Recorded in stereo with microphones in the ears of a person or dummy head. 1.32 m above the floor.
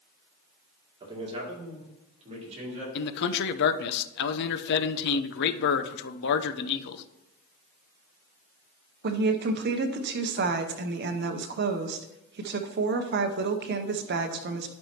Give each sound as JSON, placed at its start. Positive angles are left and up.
{"t": 1.0, "sound": "a man speaking", "side_deg": -25, "distance_m": 2.5}
{"t": 3.0, "sound": "a man speaking", "side_deg": 55, "distance_m": 0.6}
{"t": 9.0, "sound": "a woman speaking", "side_deg": -50, "distance_m": 0.6}